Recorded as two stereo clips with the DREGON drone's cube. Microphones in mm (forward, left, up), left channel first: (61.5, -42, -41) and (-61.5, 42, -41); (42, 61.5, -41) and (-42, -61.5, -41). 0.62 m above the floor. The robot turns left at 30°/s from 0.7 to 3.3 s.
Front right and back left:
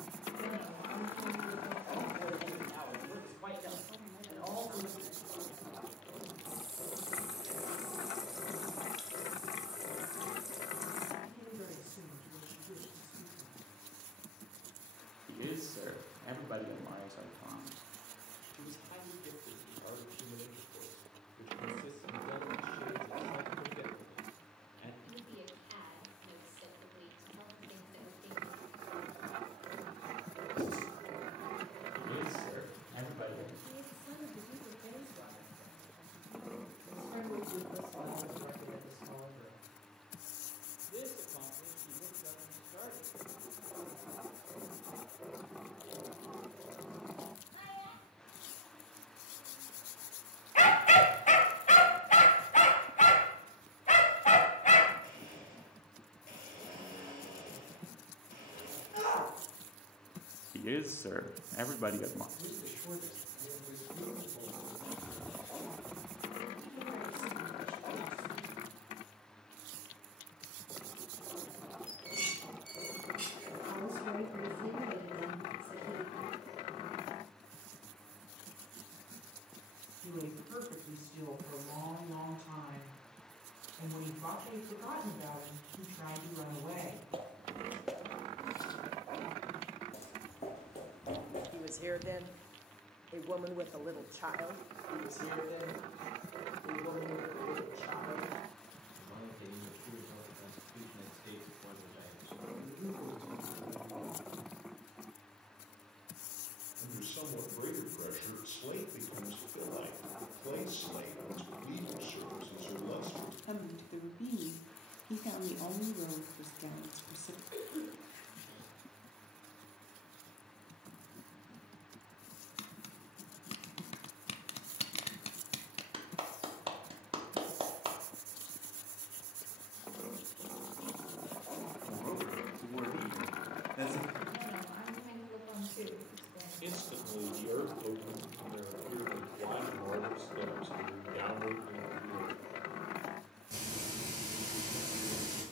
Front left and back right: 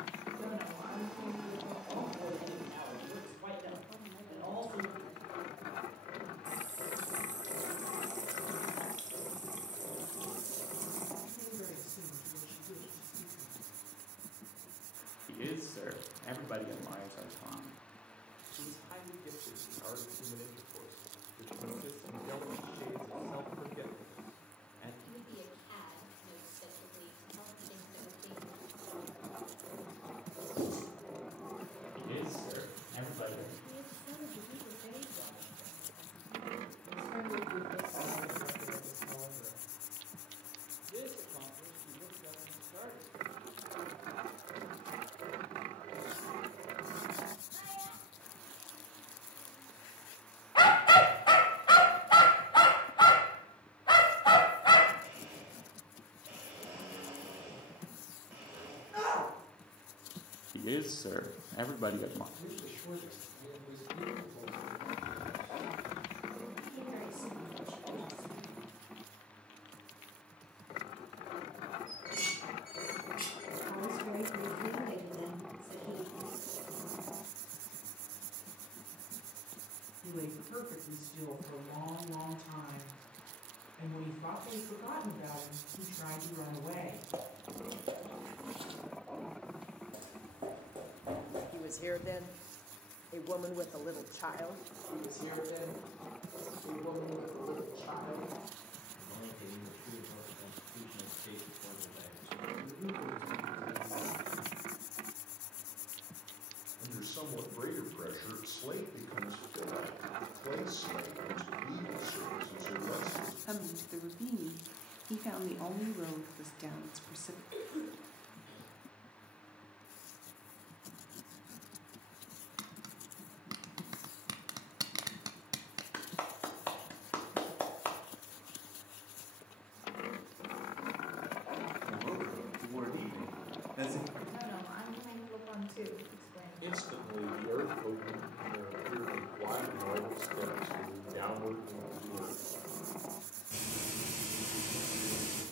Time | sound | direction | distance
0.4 | a woman speaking | 55° right | 1.8 m
1.9 | a man speaking | 75° right | 2.5 m
3.9 | a woman speaking | 85° left | 1.3 m
6.5 | a running tap | 125° right | 0.7 m
11.2 | a woman speaking | 70° left | 5 m
15.3 | a man speaking | 115° left | 1.3 m
18.5 | a man speaking | 15° right | 1.5 m
25.0 | a woman speaking | 110° left | 2.5 m
30.6 | writing | 95° left | 4.5 m
32.0 | a man speaking | 90° left | 4.5 m
33.6 | a woman speaking | 90° left | 6 m
36.9 | a man speaking | 80° left | 3 m
40.9 | a man speaking | 75° right | 1.8 m
47.5 | a child speaking | 80° right | 2.0 m
50.5 | a dog barking | straight ahead | 1.0 m
55.0 | a blender | 50° right | 3.5 m
58.9 | a shout | 35° right | 2.5 m
60.5 | a man speaking | 30° left | 0.6 m
62.4 | a man speaking | 60° left | 4.5 m
65.0 | breathing | 30° left | 3 m
66.6 | a woman speaking | 45° left | 4 m
71.9 | dishes clattering | 50° left | 4.5 m
73.7 | a woman speaking | 75° left | 5 m
80.0 | a woman speaking | 65° left | 5 m
86.8 | footsteps | 155° left | 0.8 m
91.5 | a woman speaking | 100° left | 0.6 m
94.9 | a woman speaking | 5° left | 2.5 m
99.0 | a man speaking | 85° left | 4 m
102.4 | a man speaking | 165° left | 1.2 m
106.8 | a man speaking | 10° right | 1.8 m
113.5 | a woman speaking | 30° right | 1.0 m
117.5 | a cough | 35° left | 3 m
122.6 | tapping | 65° right | 0.5 m
125.9 | a clap | 125° left | 1.1 m
131.9 | a man speaking | 80° right | 1.4 m
134.3 | a woman speaking | 15° right | 2 m
136.6 | a man speaking | straight behind | 1.4 m
143.5 | frying | 85° left | 3.5 m